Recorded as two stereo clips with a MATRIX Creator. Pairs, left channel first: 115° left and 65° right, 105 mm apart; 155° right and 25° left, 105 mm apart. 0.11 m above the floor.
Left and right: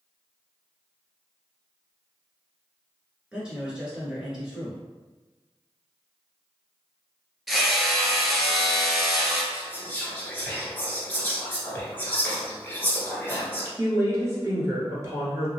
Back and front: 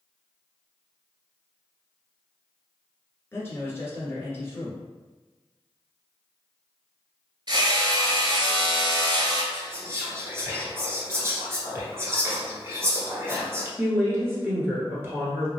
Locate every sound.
3.3 s a man speaking: 140° right, 1.4 m
7.5 s hammering: 20° left, 0.7 m
9.5 s whispering: 60° left, 1.2 m
13.8 s a woman speaking: 30° right, 1.4 m